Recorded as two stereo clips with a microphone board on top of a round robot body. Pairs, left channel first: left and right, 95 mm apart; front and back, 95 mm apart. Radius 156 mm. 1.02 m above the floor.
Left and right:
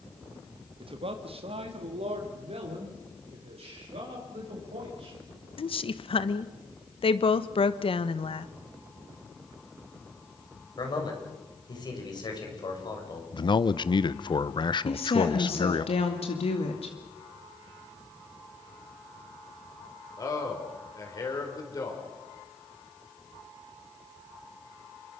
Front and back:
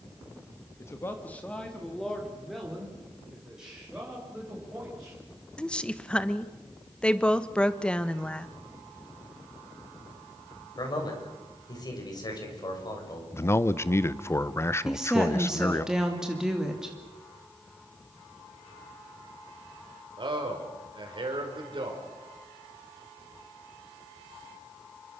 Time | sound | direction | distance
0.8 | a man speaking | 60° right | 1.5 m
5.6 | a woman speaking | 80° left | 1.4 m
10.8 | a man speaking | 50° left | 7 m
13.3 | a man speaking | 60° left | 1.0 m
14.8 | a woman speaking | 95° left | 2.5 m
20.2 | a man speaking | 145° left | 5.5 m